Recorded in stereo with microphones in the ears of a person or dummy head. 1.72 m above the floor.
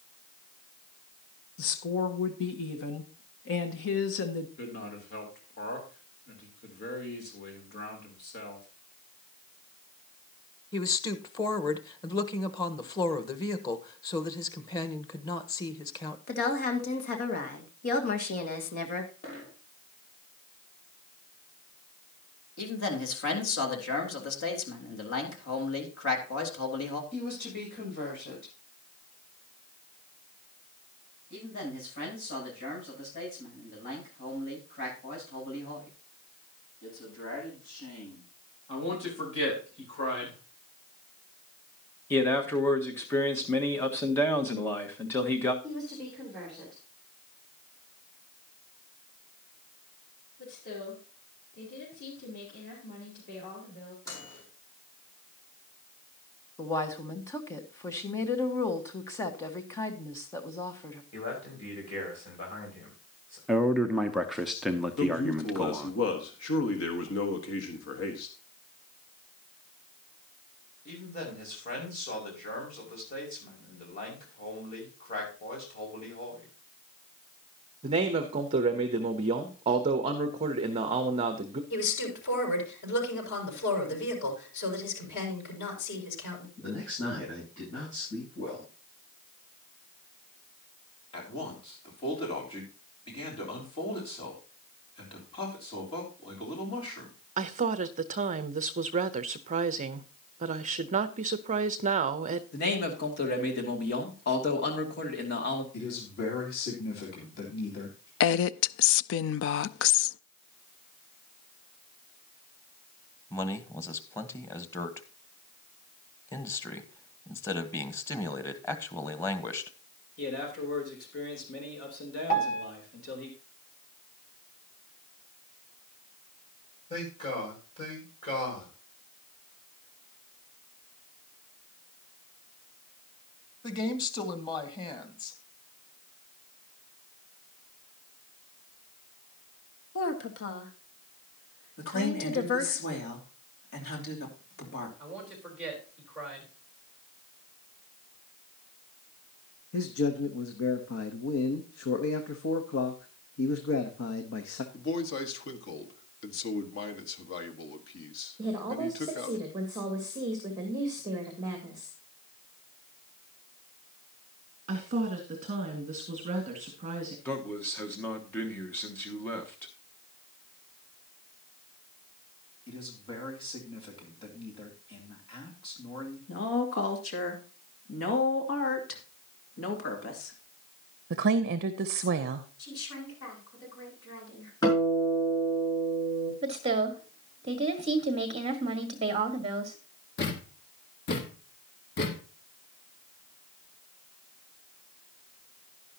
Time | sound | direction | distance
1.6 | a woman speaking | 65° left (ahead or behind) | 1.3 m
4.6 | a man speaking | 50° left (ahead or behind) | 3.5 m
10.7 | a woman speaking | 20° left (ahead or behind) | 1.1 m
16.3 | a woman speaking | 50° left (ahead or behind) | 1.8 m
19.2 | a dropped coin | 45° left (ahead or behind) | 6 m
22.6 | a man speaking | 85° left | 3 m
27.1 | a woman speaking | 55° left (ahead or behind) | 6.5 m
31.3 | a man speaking | 50° left (ahead or behind) | 9 m
36.8 | a man speaking | 85° left | 10 m
38.7 | a man speaking | 35° left (ahead or behind) | 8 m
42.1 | a man speaking | 10° left (ahead or behind) | 1.4 m
45.6 | a woman speaking | centre (ahead or behind) | 3.5 m
50.4 | a woman speaking | 60° left (ahead or behind) | 4.5 m
54.0 | a microwave | 20° left (ahead or behind) | 4 m
56.6 | a woman speaking | 15° left (ahead or behind) | 1.3 m
61.1 | a man speaking | 40° left (ahead or behind) | 6 m
63.5 | a man speaking | 5° right (ahead or behind) | 0.6 m
65.0 | a man speaking | 80° left | 1.5 m
70.8 | a man speaking | 45° left (ahead or behind) | 5 m
77.8 | a man speaking | 35° right (ahead or behind) | 0.8 m
81.7 | a woman speaking | 70° left (ahead or behind) | 6.5 m
86.6 | a man speaking | 40° left (ahead or behind) | 8 m
91.1 | a man speaking | 30° left (ahead or behind) | 3.5 m
97.4 | a woman speaking | 45° right (ahead or behind) | 0.7 m
102.5 | a man speaking | 55° left (ahead or behind) | 2.5 m
105.7 | a man speaking | 60° left (ahead or behind) | 2.5 m
108.2 | a woman speaking | 75° left (ahead or behind) | 0.5 m
113.3 | a man speaking | 15° left (ahead or behind) | 1.3 m
120.2 | a man speaking | 80° left | 3.5 m
122.3 | a piano | 55° left (ahead or behind) | 2.5 m
126.9 | a man speaking | 30° left (ahead or behind) | 6 m
133.6 | a woman speaking | 25° left (ahead or behind) | 1.7 m
139.9 | a woman speaking | 75° left (ahead or behind) | 1.6 m
141.8 | a woman speaking | 55° left (ahead or behind) | 3 m
145.0 | a man speaking | 10° right (ahead or behind) | 4 m
149.7 | a man speaking | 85° left | 1.0 m
154.7 | a man speaking | 70° left (ahead or behind) | 1.5 m
158.4 | a woman speaking | 25° right (ahead or behind) | 1.9 m
164.7 | a woman speaking | 45° right (ahead or behind) | 1.9 m
167.2 | a man speaking | 5° left (ahead or behind) | 1.2 m
172.7 | a man speaking | 30° left (ahead or behind) | 3 m
176.3 | a woman speaking | 65° left (ahead or behind) | 2.5 m
181.1 | a woman speaking | 60° right (ahead or behind) | 0.6 m
182.6 | a woman speaking | 85° left | 8 m
184.6 | a guitar | 20° left (ahead or behind) | 5 m
186.4 | a woman speaking | 35° right (ahead or behind) | 1.5 m
190.2 | a thud | 55° left (ahead or behind) | 2 m